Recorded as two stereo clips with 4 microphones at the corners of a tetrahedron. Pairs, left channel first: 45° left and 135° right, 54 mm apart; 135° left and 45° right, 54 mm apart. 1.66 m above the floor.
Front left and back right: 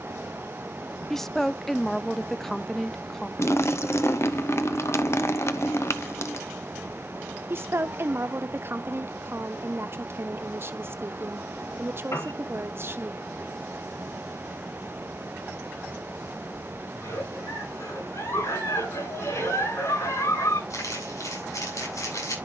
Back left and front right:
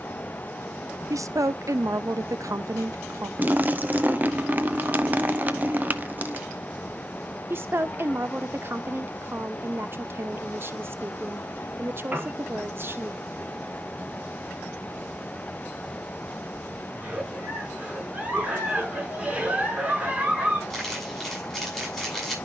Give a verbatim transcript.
He spoke and marveled at the confident calm. He spoke and marveled at the confident, calm, and natural tone in which she was speaking, and the choice of the words she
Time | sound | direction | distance
1.1 | a woman speaking | 40° right | 0.6 m
3.4 | a splash | 10° left | 0.8 m
7.5 | a woman speaking | 90° right | 1.1 m
12.1 | a piano | 20° left | 4.5 m
16.9 | a giggle | 25° left | 7.5 m
20.7 | crumpling | 50° left | 7.5 m